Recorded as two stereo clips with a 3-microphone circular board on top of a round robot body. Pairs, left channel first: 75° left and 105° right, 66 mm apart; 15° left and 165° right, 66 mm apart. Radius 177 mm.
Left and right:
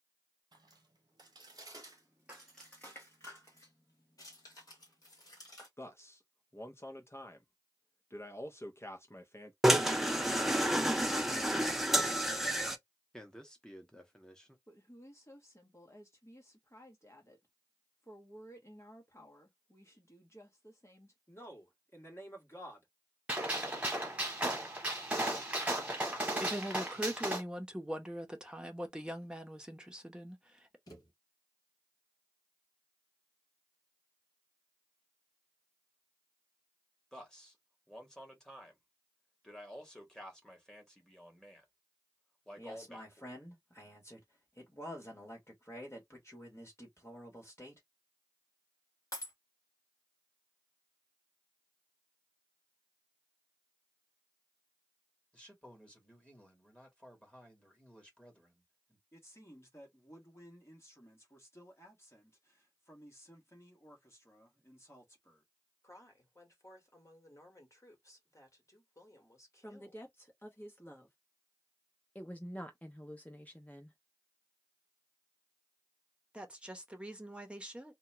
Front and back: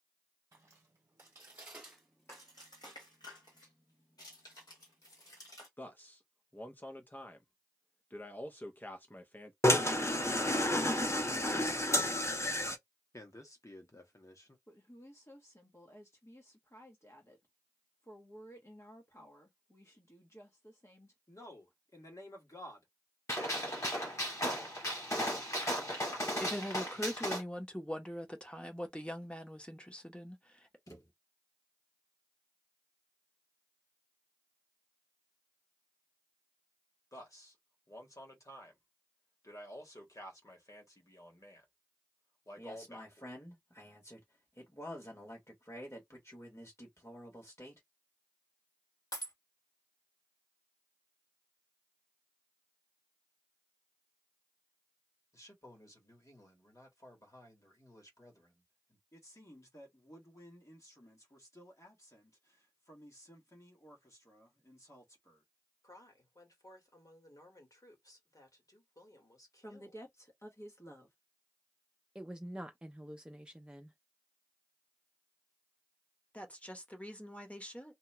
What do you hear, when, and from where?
0.5 s footsteps: 115° right, 1.0 m; by 5.7 s 45° left, 1.8 m
5.8 s a man speaking: 60° left, 0.8 m
9.6 s a drill: 20° right, 0.8 m
13.1 s a man speaking: 5° right, 1.0 m
14.7 s a woman speaking: 45° left, 1.2 m
21.3 s a man speaking: 30° left, 1.8 m
23.3 s a gunshot: 30° right, 0.7 m
26.4 s a woman speaking: 40° right, 1.1 m
30.9 s a thud: 50° left, 1.3 m
37.1 s a man speaking: 5° right, 1.6 m
42.6 s a man speaking: 45° left, 1.9 m
49.1 s breaking glass: 35° left, 1.7 m
55.3 s a man speaking: 5° left, 2 m
59.1 s a man speaking: 35° left, 1.6 m
65.8 s a woman speaking: 40° left, 1.8 m
69.6 s a woman speaking: 30° left, 1.3 m
72.2 s a woman speaking: 125° left, 0.7 m
76.3 s a woman speaking: 40° right, 1.1 m